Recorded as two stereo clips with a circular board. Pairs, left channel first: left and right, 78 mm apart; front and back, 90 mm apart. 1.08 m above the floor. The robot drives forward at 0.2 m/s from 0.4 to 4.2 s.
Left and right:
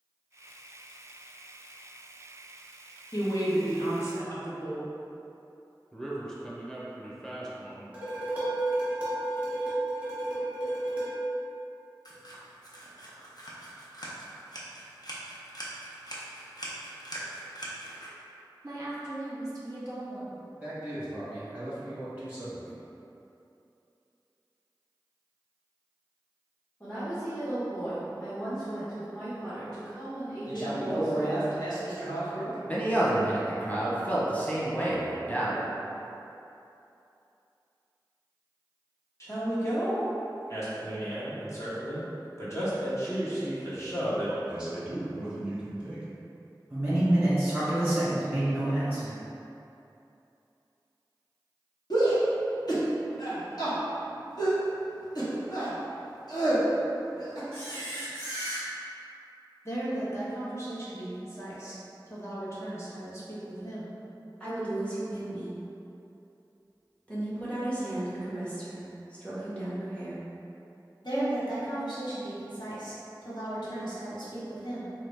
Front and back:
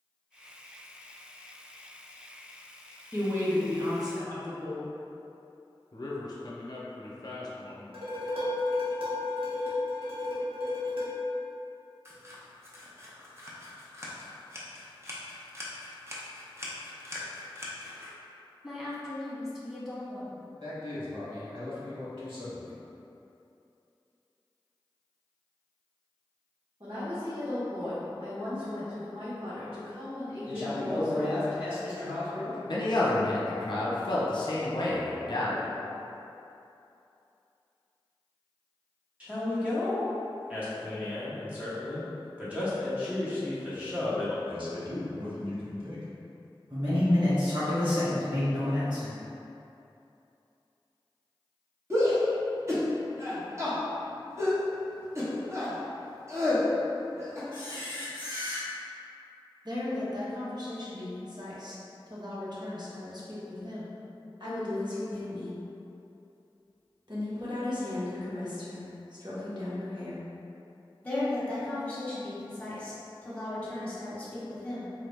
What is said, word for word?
He waved at the onset of the bull. The river's coming up pretty fast, Mom. My afternoon is to be a dull one. That is, Mommy. I left New York too suddenly. When I was a little boy, I once went with my father to call on a Shall we go for F? asked Mister Hosbrook. Many other men in the crowd felt the same way, no doubt. Shall we go? Asked Queen Anne uncertainly, but just as she received a shove that... Yes, I do. More than you can think. For many minutes, Harker the Second made no answer. There let that conversation be concise, till thou returnest I will speak with him. I will do as you bid me. Then he put out his hand and caressed her, stroking down her hair. There let that conversation be concise, till thou returnest I will speak with him.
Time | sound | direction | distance
3.1 | a woman speaking | 125° left | 0.8 m
5.9 | a man speaking | 10° left | 0.6 m
7.9 | dishes clattering | 160° right | 1.1 m
12.1 | scissors | 120° left | 0.5 m
18.6 | a woman speaking | 100° right | 0.7 m
20.6 | a man speaking | 160° right | 1.2 m
26.8 | a woman speaking | 165° left | 1.0 m
30.4 | a man speaking | 115° left | 1.3 m
32.7 | a man speaking | 20° left | 0.7 m
39.2 | a man speaking | 110° left | 0.9 m
44.5 | a man speaking | 165° right | 0.9 m
46.7 | a man speaking | 160° right | 1.7 m
51.9 | a shout | 120° left | 1.0 m
57.5 | a camera shutter | 150° right | 1.1 m
59.6 | a woman speaking | 140° left | 0.8 m
64.4 | a woman speaking | 165° left | 1.0 m
71.0 | a woman speaking | 75° left | 1.1 m